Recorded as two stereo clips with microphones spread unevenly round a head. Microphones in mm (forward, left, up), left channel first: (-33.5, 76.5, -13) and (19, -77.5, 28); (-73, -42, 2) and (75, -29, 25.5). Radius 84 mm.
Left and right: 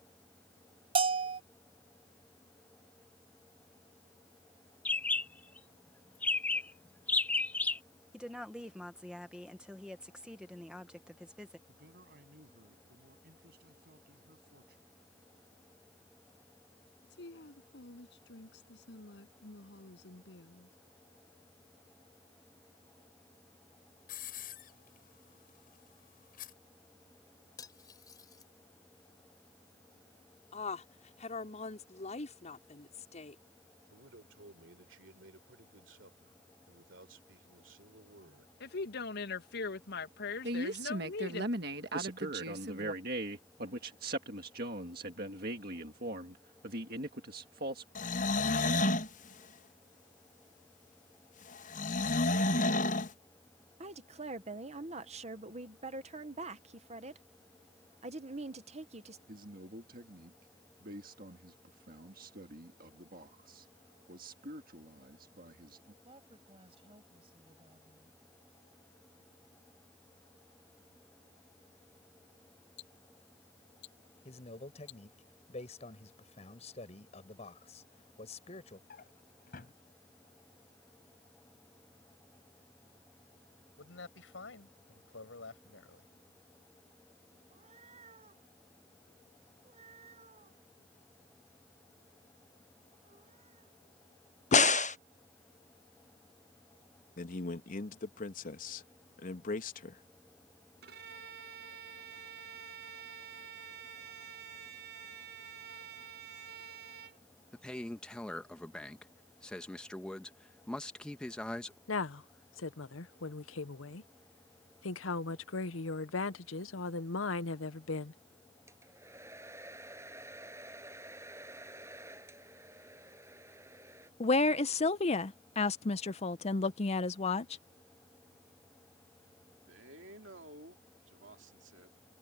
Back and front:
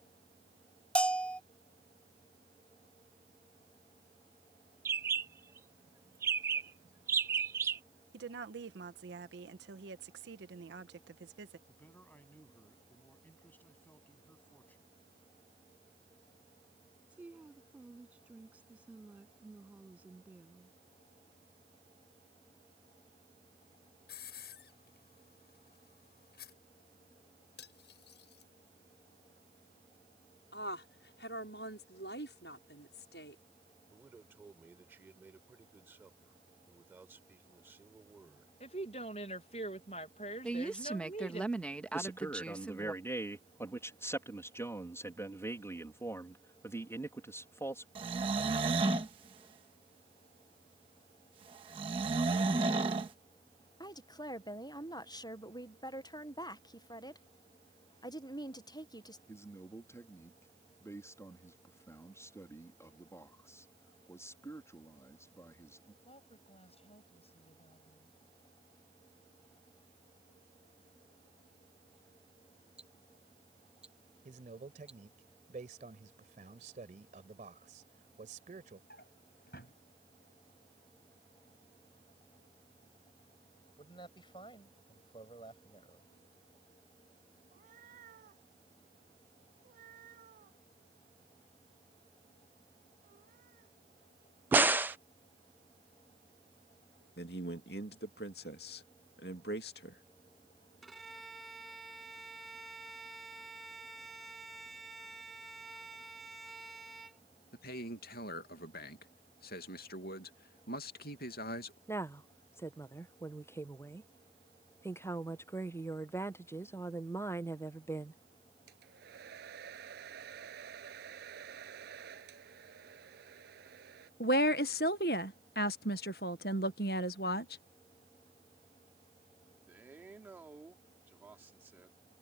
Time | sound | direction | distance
0.9 | a bell | 85° right | ?
4.8 | a bird | 5° left | ?
8.1 | a woman speaking | 15° left | ?
11.7 | a man speaking | 95° right | ?
17.1 | a woman speaking | 85° left | ?
24.1 | a hiss | 150° left | ?
27.6 | cutlery clinking | straight behind | ?
30.5 | a woman speaking | 160° left | ?
33.9 | a man speaking | 70° right | ?
38.6 | a woman speaking | 130° left | ?
40.4 | a woman speaking | 90° right | ?
41.9 | a man speaking | 100° right | ?
48.0 | snoring | 65° left | ?
53.8 | a woman speaking | 110° right | ?
59.3 | a man speaking | 100° right | ?
66.0 | a woman speaking | 125° right | ?
72.8 | ticking | 90° left | ?
74.2 | a man speaking | 50° left | ?
78.9 | a drawer | 150° left | ?
83.8 | a man speaking | 120° left | ?
87.5 | a cat meowing | 20° right | ?
94.5 | a crack | 65° left | ?
97.2 | a man speaking | 150° left | ?
100.8 | a violin | 85° right | ?
107.5 | a man speaking | 160° right | ?
111.9 | a woman speaking | 105° left | ?
118.7 | a hair dryer | straight ahead | ?
124.2 | a woman speaking | 165° left | ?
129.7 | a man speaking | 70° right | ?